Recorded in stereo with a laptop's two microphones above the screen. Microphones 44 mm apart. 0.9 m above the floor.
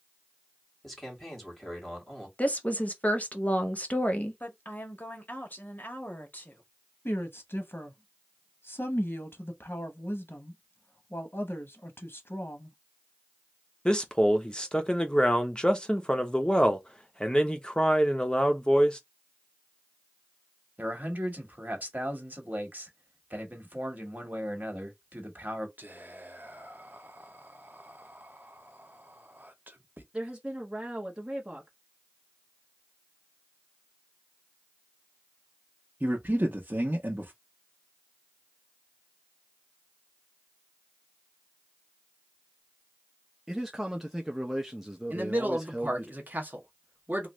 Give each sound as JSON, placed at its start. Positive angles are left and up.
{"t": 0.8, "sound": "a man speaking", "side_deg": 5, "distance_m": 2.5}
{"t": 2.4, "sound": "a woman speaking", "side_deg": 40, "distance_m": 0.7}
{"t": 4.4, "sound": "a woman speaking", "side_deg": 45, "distance_m": 1.3}
{"t": 7.0, "sound": "a woman speaking", "side_deg": 70, "distance_m": 0.8}
{"t": 13.8, "sound": "a man speaking", "side_deg": 20, "distance_m": 0.9}
{"t": 20.8, "sound": "a man speaking", "side_deg": -45, "distance_m": 1.5}
{"t": 25.8, "sound": "whispering", "side_deg": -50, "distance_m": 0.8}
{"t": 30.1, "sound": "a woman speaking", "side_deg": -20, "distance_m": 1.1}
{"t": 36.0, "sound": "a man speaking", "side_deg": -45, "distance_m": 0.9}
{"t": 43.5, "sound": "a man speaking", "side_deg": -5, "distance_m": 0.6}
{"t": 45.1, "sound": "a man speaking", "side_deg": -50, "distance_m": 1.1}